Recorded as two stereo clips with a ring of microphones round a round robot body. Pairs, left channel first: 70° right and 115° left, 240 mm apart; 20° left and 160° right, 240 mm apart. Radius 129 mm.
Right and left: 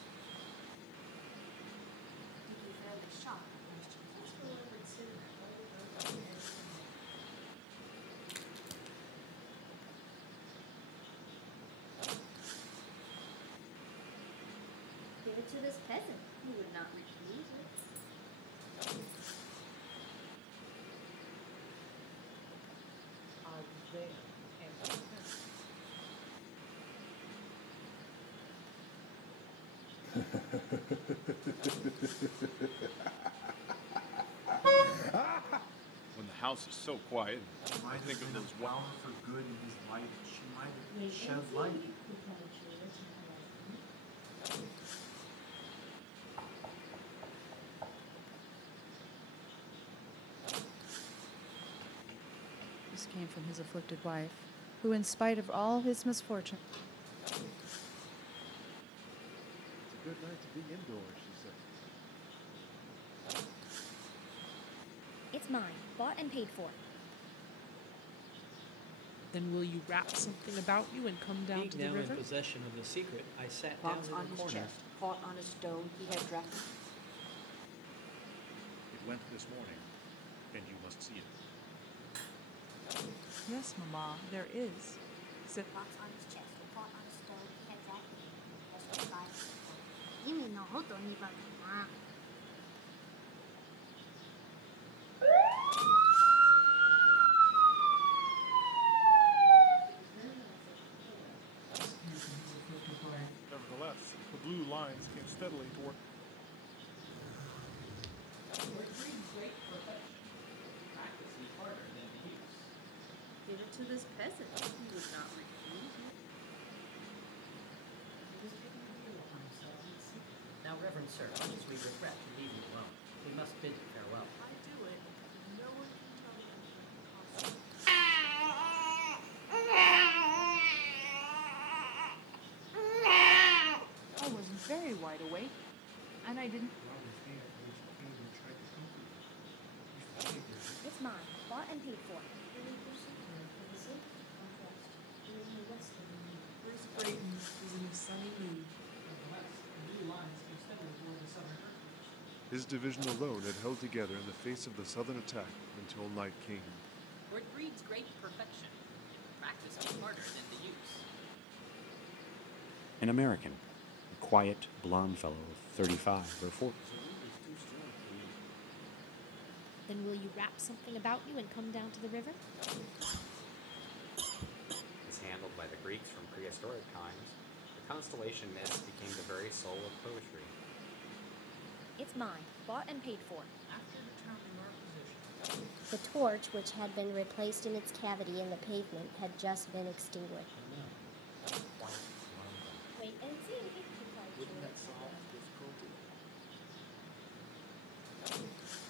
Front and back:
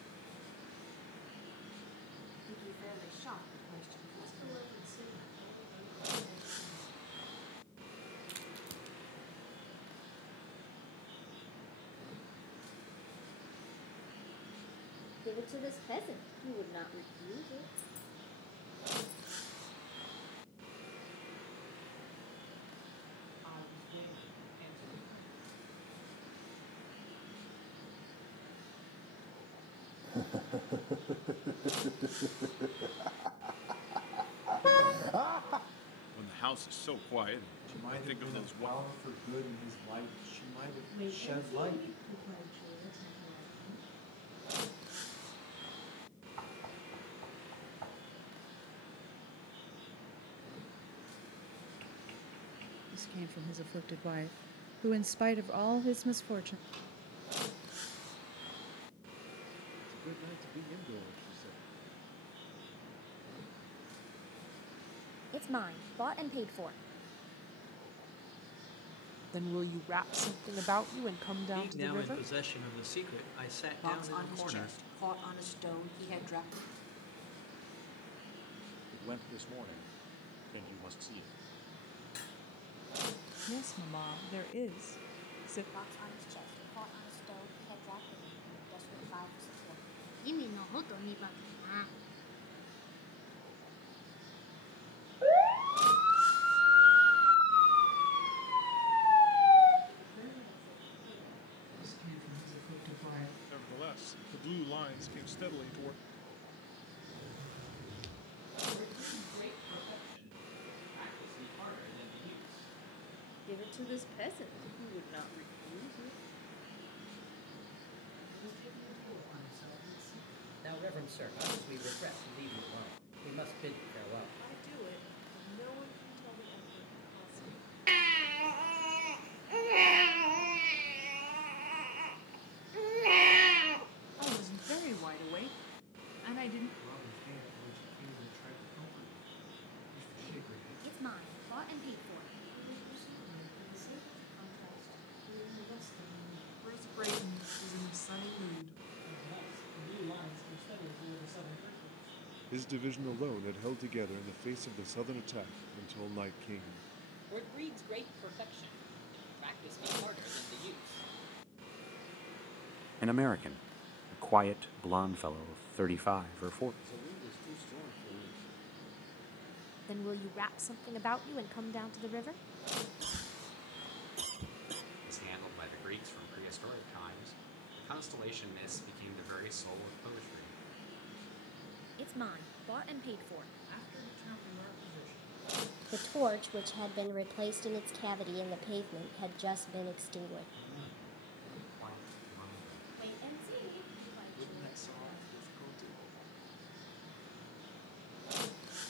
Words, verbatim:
Give it to this peasant. He would not refuse it. When the house is so quiet, I think of those power for good in his life. She might have shed light. This came from his afflicted wife, who, in spite of all his misfortune, it's a good night to be indoors, she said. It's mine, bought and paid for. Then will you wrap something about you and come down Being to the now river? Now in possession of the secret, I sat Box down in a corner. Chest, fought on a stone he had dropped. It went this morning, and you must see it. Yes, Mamma, there is. Sit. Box on his chest, fought on a stone he had dropped. That's what God said. Yumi no hoto ni bakuma. Nevertheless, the blue lines came steadily toward. Great perfection, practically harder than to use. Give it to this peasant. He would not refuse it. He was taking a deal upon himself in secret. Now, Reverend Sir, much as we regret to leave you alone, we must bid you farewell. If I do it, no one can tell the Emperor because. Very wide awake, and I didn't. It's mine, bought and paid for. Bruce Brayton was in a sunny mood. His division alone had held together in the face of the southern attack until night came. For it breeds great perfection. Practice is harder than to use. An American. Quiet, blonde fellow of thirty-five or forty. Then will you wrap something about you and come down to the river? Was handled by the Greeks from prehistoric times. The constellation mist became the very soul of poetry. It's mine, bought and paid for. After determining our position. The torch, which had been replaced in its cavity in the pavement, had just been extinguished. Wait and see.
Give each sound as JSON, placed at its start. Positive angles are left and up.
{"t": 2.5, "sound": "a woman speaking", "azimuth_deg": 120, "distance_m": 5.0}
{"t": 4.1, "sound": "a woman speaking", "azimuth_deg": 170, "distance_m": 4.5}
{"t": 8.3, "sound": "a crack", "azimuth_deg": -160, "distance_m": 2.0}
{"t": 15.2, "sound": "a woman speaking", "azimuth_deg": 95, "distance_m": 1.9}
{"t": 17.8, "sound": "keys jangling", "azimuth_deg": 35, "distance_m": 3.5}
{"t": 23.4, "sound": "a woman speaking", "azimuth_deg": -160, "distance_m": 2.5}
{"t": 30.0, "sound": "laughter", "azimuth_deg": -95, "distance_m": 1.0}
{"t": 34.6, "sound": "a car horn", "azimuth_deg": 100, "distance_m": 4.5}
{"t": 36.1, "sound": "a man speaking", "azimuth_deg": 20, "distance_m": 0.8}
{"t": 37.7, "sound": "a man speaking", "azimuth_deg": 135, "distance_m": 5.0}
{"t": 40.9, "sound": "a woman speaking", "azimuth_deg": -175, "distance_m": 8.5}
{"t": 46.4, "sound": "knocking", "azimuth_deg": -170, "distance_m": 2.5}
{"t": 52.9, "sound": "a woman speaking", "azimuth_deg": -160, "distance_m": 0.6}
{"t": 56.7, "sound": "a microwave", "azimuth_deg": -140, "distance_m": 7.5}
{"t": 59.8, "sound": "a man speaking", "azimuth_deg": -165, "distance_m": 1.1}
{"t": 65.3, "sound": "a woman speaking", "azimuth_deg": -90, "distance_m": 0.7}
{"t": 69.3, "sound": "a woman speaking", "azimuth_deg": -90, "distance_m": 0.5}
{"t": 71.5, "sound": "a man speaking", "azimuth_deg": 50, "distance_m": 1.9}
{"t": 73.8, "sound": "a woman speaking", "azimuth_deg": 20, "distance_m": 2.5}
{"t": 76.5, "sound": "a snare drum", "azimuth_deg": -120, "distance_m": 5.5}
{"t": 78.9, "sound": "a man speaking", "azimuth_deg": 140, "distance_m": 1.1}
{"t": 82.2, "sound": "cutlery clinking", "azimuth_deg": 75, "distance_m": 3.0}
{"t": 83.5, "sound": "a woman speaking", "azimuth_deg": 20, "distance_m": 0.9}
{"t": 85.7, "sound": "a woman speaking", "azimuth_deg": -55, "distance_m": 2.0}
{"t": 90.2, "sound": "a woman speaking", "azimuth_deg": 40, "distance_m": 1.2}
{"t": 95.2, "sound": "a siren", "azimuth_deg": 125, "distance_m": 4.5}
{"t": 99.9, "sound": "a woman speaking", "azimuth_deg": 180, "distance_m": 8.5}
{"t": 101.8, "sound": "a woman speaking", "azimuth_deg": -115, "distance_m": 6.0}
{"t": 103.5, "sound": "a man speaking", "azimuth_deg": 10, "distance_m": 0.9}
{"t": 104.9, "sound": "a zipper", "azimuth_deg": 145, "distance_m": 1.7}
{"t": 108.7, "sound": "a man speaking", "azimuth_deg": -140, "distance_m": 7.0}
{"t": 113.5, "sound": "a woman speaking", "azimuth_deg": 80, "distance_m": 1.7}
{"t": 118.3, "sound": "a man speaking", "azimuth_deg": -125, "distance_m": 9.5}
{"t": 120.6, "sound": "a man speaking", "azimuth_deg": 150, "distance_m": 3.5}
{"t": 124.4, "sound": "a woman speaking", "azimuth_deg": 80, "distance_m": 3.0}
{"t": 127.9, "sound": "a baby crying", "azimuth_deg": 145, "distance_m": 2.0}
{"t": 134.2, "sound": "a woman speaking", "azimuth_deg": 30, "distance_m": 1.2}
{"t": 136.8, "sound": "a man speaking", "azimuth_deg": 175, "distance_m": 6.5}
{"t": 140.8, "sound": "a woman speaking", "azimuth_deg": -170, "distance_m": 1.4}
{"t": 142.5, "sound": "a woman speaking", "azimuth_deg": -135, "distance_m": 3.5}
{"t": 146.6, "sound": "a woman speaking", "azimuth_deg": 55, "distance_m": 3.0}
{"t": 149.1, "sound": "a man speaking", "azimuth_deg": 135, "distance_m": 5.0}
{"t": 152.5, "sound": "a man speaking", "azimuth_deg": -160, "distance_m": 0.5}
{"t": 157.3, "sound": "a man speaking", "azimuth_deg": 140, "distance_m": 1.9}
{"t": 163.0, "sound": "a man speaking", "azimuth_deg": -85, "distance_m": 0.6}
{"t": 166.8, "sound": "a man speaking", "azimuth_deg": -50, "distance_m": 2.0}
{"t": 169.9, "sound": "a woman speaking", "azimuth_deg": -50, "distance_m": 0.8}
{"t": 173.0, "sound": "a cough", "azimuth_deg": 160, "distance_m": 0.7}
{"t": 175.1, "sound": "a man speaking", "azimuth_deg": -150, "distance_m": 2.5}
{"t": 182.0, "sound": "a woman speaking", "azimuth_deg": -160, "distance_m": 0.6}
{"t": 183.7, "sound": "a man speaking", "azimuth_deg": 155, "distance_m": 3.5}
{"t": 185.9, "sound": "a woman speaking", "azimuth_deg": 160, "distance_m": 1.0}
{"t": 190.6, "sound": "a man speaking", "azimuth_deg": -175, "distance_m": 4.0}
{"t": 192.9, "sound": "a woman speaking", "azimuth_deg": -135, "distance_m": 3.5}
{"t": 194.4, "sound": "a man speaking", "azimuth_deg": 30, "distance_m": 2.5}